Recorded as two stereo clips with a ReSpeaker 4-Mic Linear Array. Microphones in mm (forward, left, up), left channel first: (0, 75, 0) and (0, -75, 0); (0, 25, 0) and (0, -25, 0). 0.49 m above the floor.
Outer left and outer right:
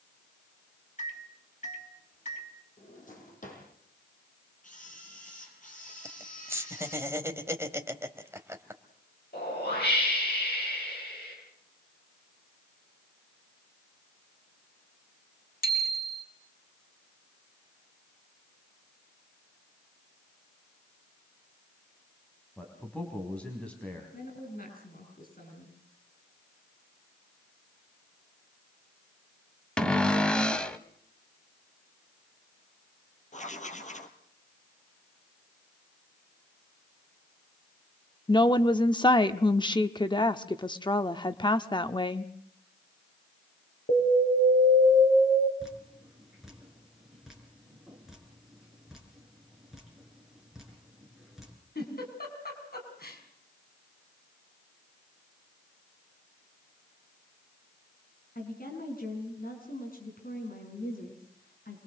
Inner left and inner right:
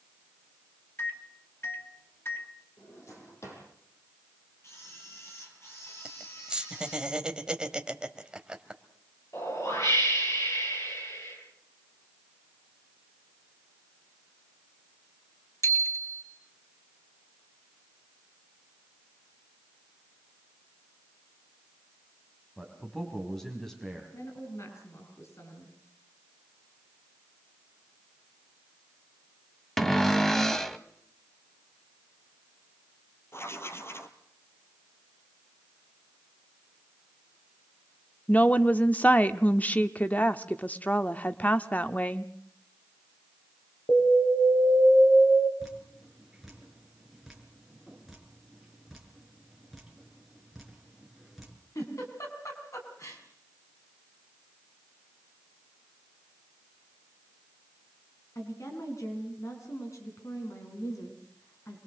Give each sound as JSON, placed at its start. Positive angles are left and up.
{"t": 1.0, "sound": "a microwave", "side_deg": 50, "distance_m": 3.0}
{"t": 2.8, "sound": "a drawer", "side_deg": 55, "distance_m": 6.5}
{"t": 4.6, "sound": "a camera shutter", "side_deg": 55, "distance_m": 8.5}
{"t": 6.0, "sound": "laughter", "side_deg": -15, "distance_m": 2.0}
{"t": 9.3, "sound": "a whoosh", "side_deg": 85, "distance_m": 9.5}
{"t": 15.6, "sound": "a bicycle bell", "side_deg": 70, "distance_m": 4.5}
{"t": 22.6, "sound": "a man speaking", "side_deg": 10, "distance_m": 3.5}
{"t": 24.1, "sound": "a woman speaking", "side_deg": 65, "distance_m": 8.5}
{"t": 29.8, "sound": "a cupboard door", "side_deg": 5, "distance_m": 1.4}
{"t": 33.3, "sound": "writing", "side_deg": 50, "distance_m": 1.8}
{"t": 38.3, "sound": "a woman speaking", "side_deg": 30, "distance_m": 1.0}
{"t": 43.9, "sound": "an alarm", "side_deg": 80, "distance_m": 5.5}
{"t": 45.6, "sound": "dripping", "side_deg": 0, "distance_m": 4.5}
{"t": 51.8, "sound": "a giggle", "side_deg": 75, "distance_m": 5.5}
{"t": 58.4, "sound": "a woman speaking", "side_deg": 65, "distance_m": 4.5}